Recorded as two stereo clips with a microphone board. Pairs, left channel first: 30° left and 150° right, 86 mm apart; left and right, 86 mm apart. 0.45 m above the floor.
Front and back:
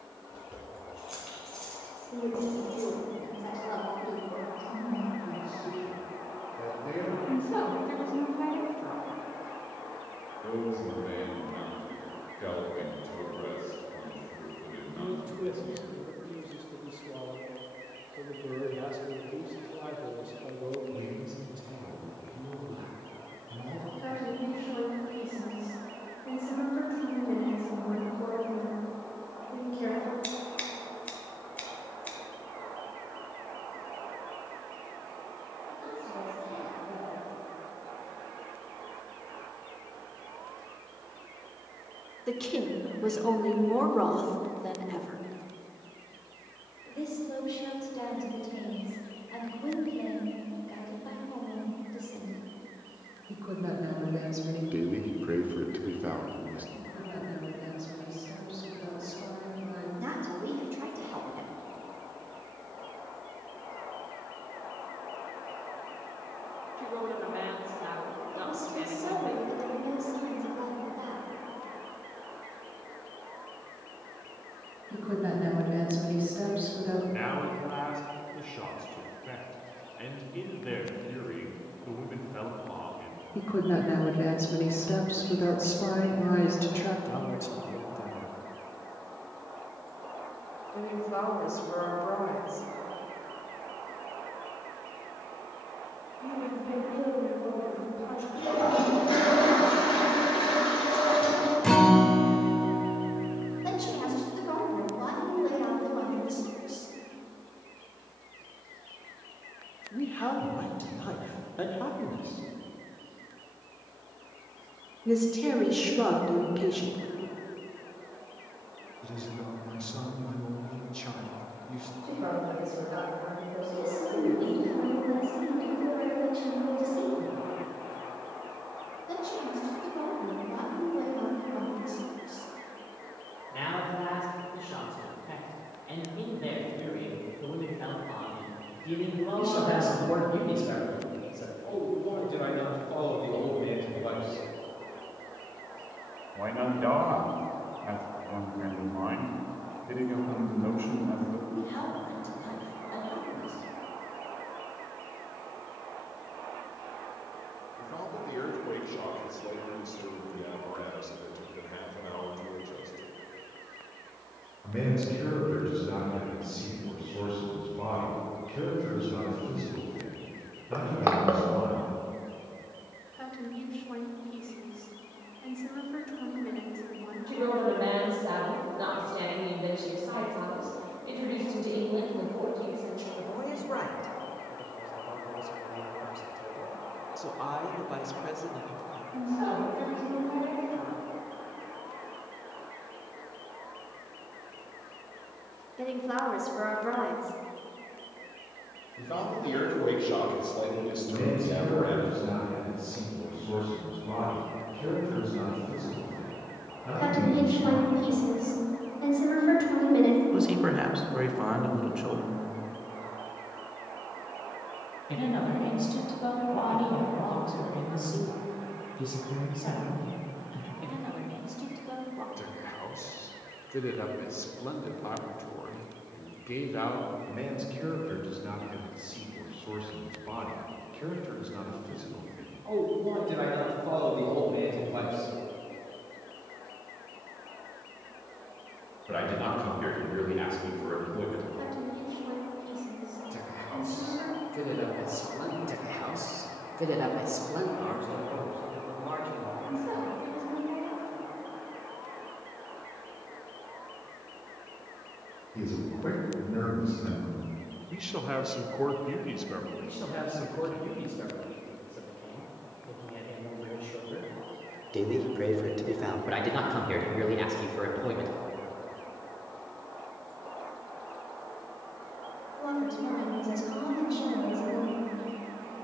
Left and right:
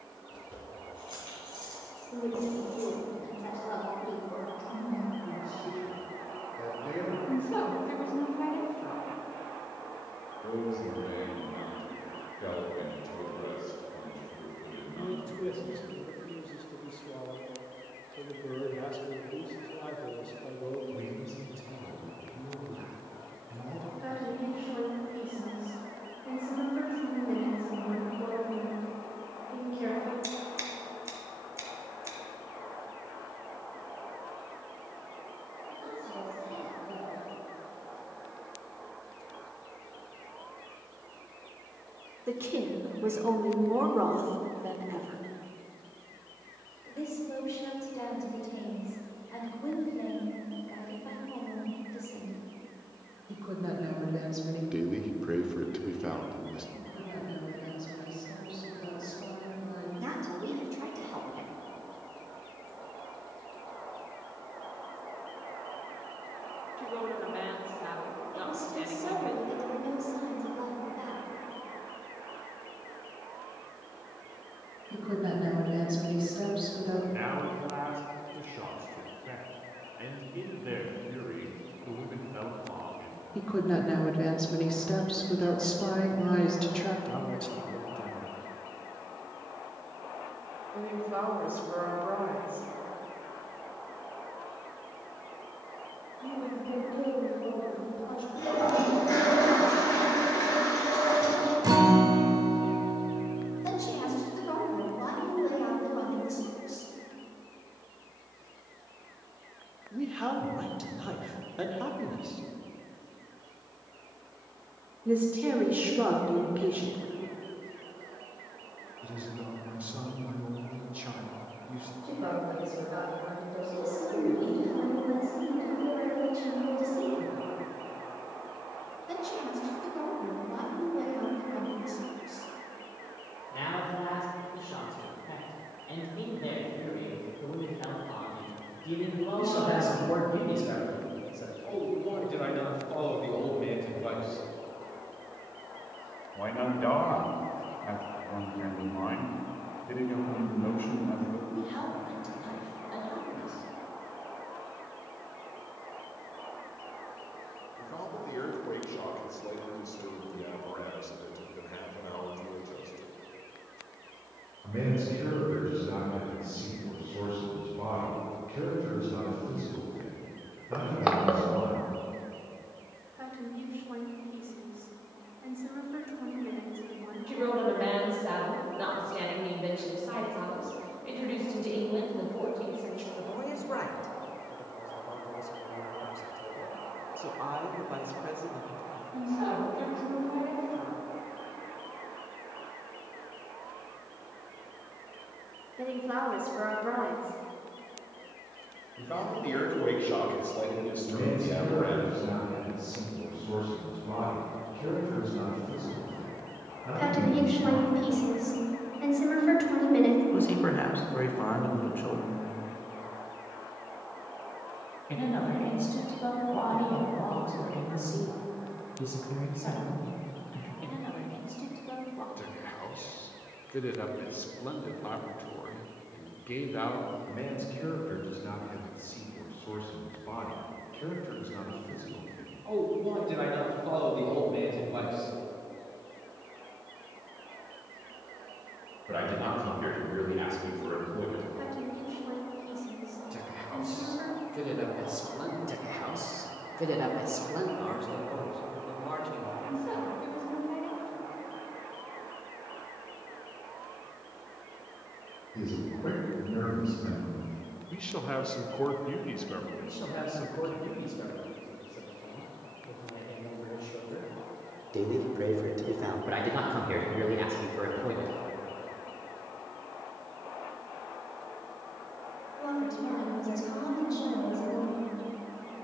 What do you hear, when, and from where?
0.3 s keys jangling: 80° right, 3.5 m; by 2.9 s 20° right, 3 m
2.1 s a woman speaking: 45° left, 1.3 m
4.3 s a man speaking: 20° left, 1.8 m
7.3 s a woman speaking: 65° left, 0.8 m
10.4 s a man speaking: 85° left, 2 m
14.8 s a man speaking: 155° left, 0.8 m
20.9 s a man speaking: 135° right, 2.5 m
24.0 s a woman speaking: 25° right, 1.4 m
30.2 s scissors: 40° right, 1.2 m
35.7 s a woman speaking: 35° right, 3.5 m
42.3 s a woman speaking: 55° right, 0.9 m
46.9 s a woman speaking: 45° left, 2 m
53.3 s a woman speaking: 115° right, 1.7 m
54.7 s a man speaking: 155° right, 0.7 m
56.8 s a woman speaking: 90° left, 1.9 m
60.0 s a woman speaking: 105° right, 1.0 m
66.8 s a woman speaking: 135° right, 0.8 m
68.3 s a woman speaking: 125° right, 1.8 m
74.9 s a woman speaking: 80° right, 2.5 m
77.1 s a man speaking: 45° right, 1.0 m
83.3 s a woman speaking: 20° left, 0.7 m
87.0 s a man speaking: 25° left, 0.8 m
90.7 s a woman speaking: 25° right, 1.6 m
96.2 s a woman speaking: 85° left, 3 m
98.3 s a toilet flushing: 35° left, 3 m
101.6 s a guitar: 55° right, 0.7 m
103.6 s a woman speaking: 50° left, 2.5 m
109.9 s a man speaking: 10° right, 0.8 m
115.0 s a woman speaking: 60° right, 0.8 m
119.0 s a man speaking: 40° right, 1.1 m
122.0 s a woman speaking: 110° right, 2.0 m
123.7 s a woman speaking: 130° right, 3 m
129.1 s a woman speaking: straight ahead, 3 m
133.5 s a man speaking: 70° left, 1.6 m
139.3 s a man speaking: 60° left, 1.9 m
141.6 s a man speaking: 10° left, 2 m
146.3 s a man speaking: 150° left, 1.4 m
151.5 s a man speaking: 15° right, 1.7 m
157.8 s a man speaking: 60° left, 1.2 m
164.6 s a man speaking: 55° right, 1.9 m
170.7 s crushing: 150° right, 0.9 m
173.1 s a woman speaking: 45° right, 1.1 m
177.3 s a woman speaking: 155° right, 1.5 m
183.2 s a man speaking: 50° left, 1.2 m
187.2 s a woman speaking: 65° right, 0.7 m
189.1 s a woman speaking: 85° right, 3.5 m
195.8 s a woman speaking: 65° right, 0.8 m
199.0 s a man speaking: 25° left, 1.9 m
201.1 s a man speaking: 50° right, 2.5 m
206.9 s a woman speaking: 5° left, 2.5 m
210.3 s a man speaking: 135° left, 0.9 m
215.1 s a woman speaking: 30° left, 2.5 m
220.8 s a woman speaking: 145° left, 0.9 m
222.4 s a man speaking: 50° left, 0.8 m
227.3 s a man speaking: 140° left, 1.4 m
232.7 s a man speaking: 105° right, 2.5 m
239.1 s a man speaking: 45° right, 3 m
241.5 s a woman speaking: 130° right, 1.8 m
243.3 s a man speaking: 15° right, 1.9 m
245.7 s a man speaking: 120° right, 1.1 m
247.8 s a man speaking: 175° left, 1.4 m
249.6 s a woman speaking: 165° left, 1.7 m
255.5 s a man speaking: 75° left, 1.9 m
257.9 s a man speaking: 145° left, 0.7 m
259.8 s a man speaking: 90° left, 1.0 m
264.9 s a man speaking: 60° right, 1.0 m
266.3 s a man speaking: 55° right, 0.9 m
272.6 s a woman speaking: 60° left, 2 m